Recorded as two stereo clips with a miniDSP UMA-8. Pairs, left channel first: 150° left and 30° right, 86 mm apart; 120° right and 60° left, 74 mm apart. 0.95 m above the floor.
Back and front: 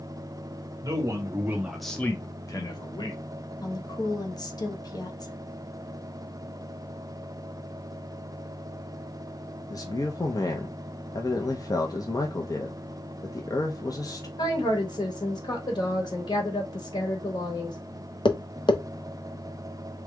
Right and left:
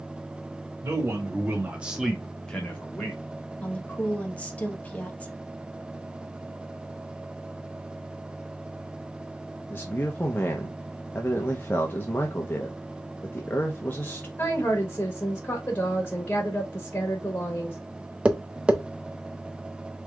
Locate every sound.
0.8 s a man speaking: 10° left, 1.4 m; by 3.2 s 170° left, 1.7 m
3.6 s a woman speaking: 170° left, 1.1 m
9.7 s a man speaking: straight behind, 0.7 m
14.4 s a woman speaking: 170° left, 1.4 m
18.2 s tapping: 135° left, 0.7 m